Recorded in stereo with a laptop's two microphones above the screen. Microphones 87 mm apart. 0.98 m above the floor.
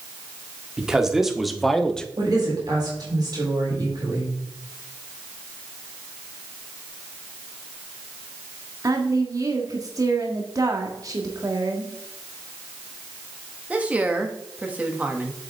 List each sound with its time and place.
0.8 s a man speaking: 5° right (ahead or behind), 1.9 m; by 2.1 s 10° left (ahead or behind), 1.2 m
2.2 s a woman speaking: 50° right (ahead or behind), 4 m
8.8 s a woman speaking: 40° right (ahead or behind), 1.6 m
13.7 s a woman speaking: 15° right (ahead or behind), 1.8 m